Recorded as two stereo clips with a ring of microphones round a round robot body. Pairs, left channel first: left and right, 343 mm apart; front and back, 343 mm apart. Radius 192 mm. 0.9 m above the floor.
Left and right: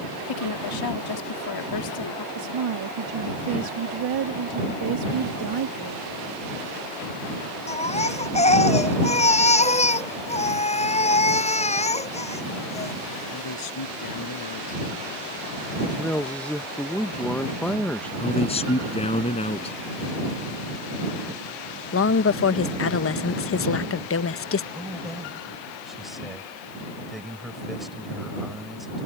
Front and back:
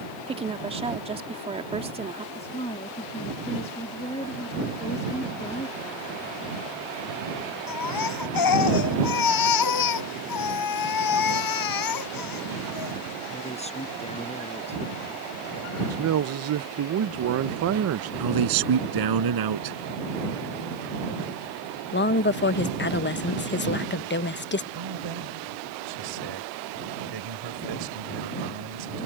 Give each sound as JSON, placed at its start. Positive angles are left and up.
{"t": 0.3, "sound": "a woman speaking", "azimuth_deg": 110}
{"t": 2.4, "sound": "a woman speaking", "azimuth_deg": -75}
{"t": 7.7, "sound": "a baby crying", "azimuth_deg": 20}
{"t": 13.3, "sound": "a man speaking", "azimuth_deg": 70}
{"t": 15.9, "sound": "a man speaking", "azimuth_deg": 175}
{"t": 18.2, "sound": "a man speaking", "azimuth_deg": 165}
{"t": 21.9, "sound": "a woman speaking", "azimuth_deg": 50}
{"t": 24.7, "sound": "a man speaking", "azimuth_deg": 180}